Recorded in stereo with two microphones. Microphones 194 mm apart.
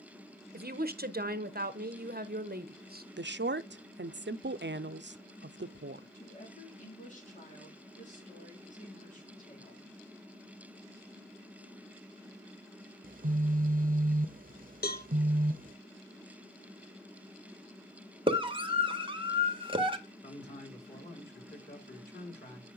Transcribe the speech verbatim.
If you wish to dine without me, you have your ladies. The short and simple annals of the poor. To every English child, this story is a rich tale. Sometime before lunch, we picked up the return track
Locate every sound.
0.5 s a woman speaking: 50° right (ahead or behind), 0.8 m
3.2 s a woman speaking: 65° right (ahead or behind), 0.5 m
6.1 s a woman speaking: 40° left (ahead or behind), 3 m
13.0 s a phone buzzing: 45° right (ahead or behind), 0.6 m
14.8 s a cowbell: 55° left (ahead or behind), 0.8 m
18.3 s a scream: 25° right (ahead or behind), 1.4 m
20.2 s a man speaking: 60° left (ahead or behind), 4 m